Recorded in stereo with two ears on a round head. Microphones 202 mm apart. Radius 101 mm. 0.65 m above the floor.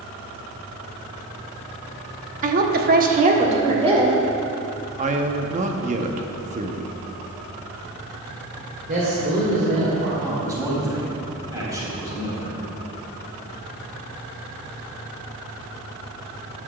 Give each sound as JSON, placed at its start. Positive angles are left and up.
{"t": 2.4, "sound": "a woman speaking", "side_deg": -35, "distance_m": 1.0}
{"t": 5.0, "sound": "a man speaking", "side_deg": -30, "distance_m": 0.9}
{"t": 8.9, "sound": "a man speaking", "side_deg": -40, "distance_m": 2.5}
{"t": 10.2, "sound": "a man speaking", "side_deg": -15, "distance_m": 3.5}